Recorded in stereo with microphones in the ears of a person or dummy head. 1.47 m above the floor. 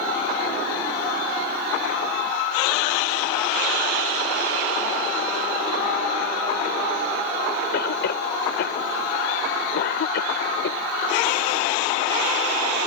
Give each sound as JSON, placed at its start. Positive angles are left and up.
{"t": 7.7, "sound": "a cough", "side_deg": 65}